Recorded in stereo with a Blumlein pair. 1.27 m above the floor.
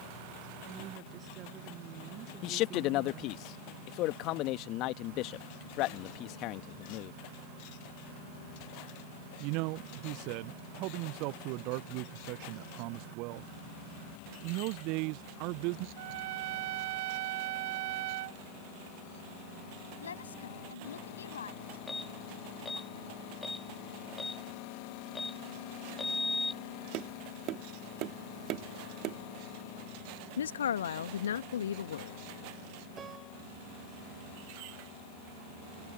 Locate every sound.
0.7 s a woman speaking: 35° right
2.4 s a man speaking: 40° left
9.4 s a man speaking: 45° right
16.0 s a trumpet: 50° right
20.0 s a woman speaking: 70° left
21.9 s an alarm: 10° left
26.9 s tapping: 40° right
30.4 s a woman speaking: 65° left
33.0 s a piano: 20° right